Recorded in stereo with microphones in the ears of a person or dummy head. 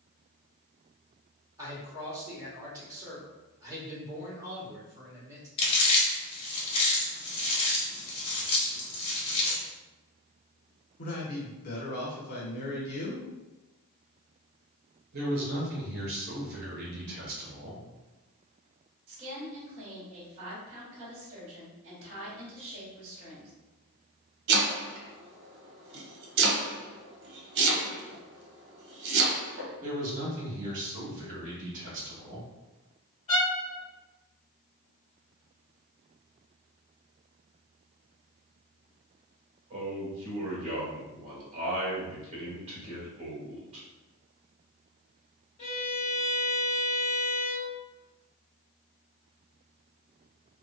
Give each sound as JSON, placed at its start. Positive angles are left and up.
{"t": 1.6, "sound": "a man speaking", "side_deg": -15, "distance_m": 1.7}
{"t": 5.6, "sound": "chewing", "side_deg": 35, "distance_m": 1.1}
{"t": 11.0, "sound": "a man speaking", "side_deg": 45, "distance_m": 0.9}
{"t": 15.1, "sound": "a man speaking", "side_deg": -55, "distance_m": 0.8}
{"t": 19.1, "sound": "a woman speaking", "side_deg": -35, "distance_m": 1.6}
{"t": 24.5, "sound": "chopping", "side_deg": -60, "distance_m": 1.0}
{"t": 29.8, "sound": "a man speaking", "side_deg": -45, "distance_m": 1.8}
{"t": 33.3, "sound": "a violin", "side_deg": 40, "distance_m": 1.4}
{"t": 39.7, "sound": "a man speaking", "side_deg": -30, "distance_m": 1.8}
{"t": 45.6, "sound": "a violin", "side_deg": 50, "distance_m": 1.6}